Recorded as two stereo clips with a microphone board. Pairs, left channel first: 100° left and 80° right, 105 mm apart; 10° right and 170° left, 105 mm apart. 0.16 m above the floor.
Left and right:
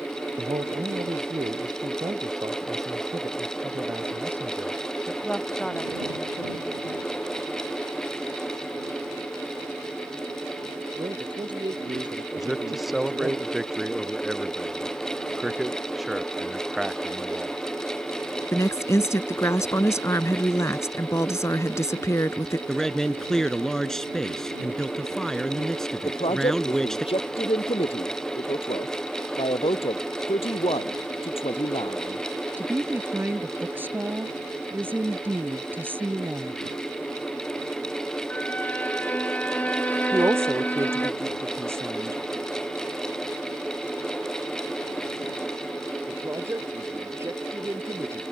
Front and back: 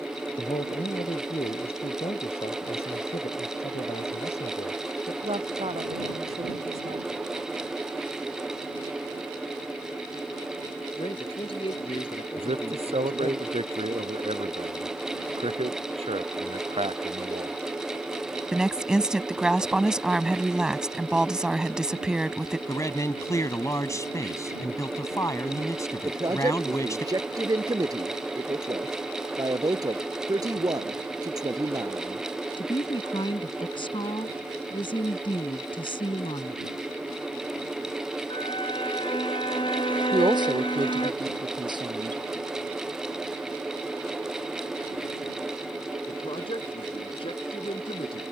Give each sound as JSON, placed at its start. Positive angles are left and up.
{"t": 0.3, "sound": "a man speaking", "azimuth_deg": -40}
{"t": 5.2, "sound": "a woman speaking", "azimuth_deg": -175}
{"t": 11.0, "sound": "a man speaking", "azimuth_deg": -35}
{"t": 12.4, "sound": "a man speaking", "azimuth_deg": -170}
{"t": 18.5, "sound": "a woman speaking", "azimuth_deg": 95}
{"t": 22.7, "sound": "a man speaking", "azimuth_deg": 20}
{"t": 26.1, "sound": "a man speaking", "azimuth_deg": 120}
{"t": 32.6, "sound": "a woman speaking", "azimuth_deg": -10}
{"t": 38.3, "sound": "a violin", "azimuth_deg": 25}
{"t": 40.1, "sound": "a woman speaking", "azimuth_deg": -145}
{"t": 46.1, "sound": "a man speaking", "azimuth_deg": -15}